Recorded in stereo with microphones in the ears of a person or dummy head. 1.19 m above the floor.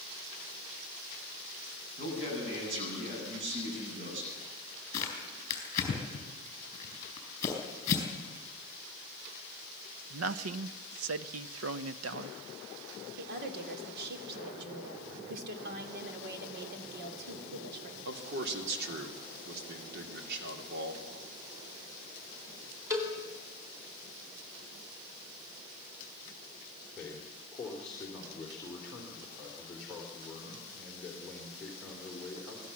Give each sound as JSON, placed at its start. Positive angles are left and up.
{"t": 2.0, "sound": "a man speaking", "side_deg": -75, "distance_m": 8.5}
{"t": 4.9, "sound": "tearing paper", "side_deg": 20, "distance_m": 4.0}
{"t": 10.1, "sound": "a man speaking", "side_deg": -85, "distance_m": 0.9}
{"t": 13.2, "sound": "a woman speaking", "side_deg": -60, "distance_m": 2.5}
{"t": 18.1, "sound": "a man speaking", "side_deg": -60, "distance_m": 3.0}
{"t": 22.9, "sound": "a cowbell", "side_deg": -15, "distance_m": 3.0}
{"t": 26.9, "sound": "a man speaking", "side_deg": 5, "distance_m": 3.5}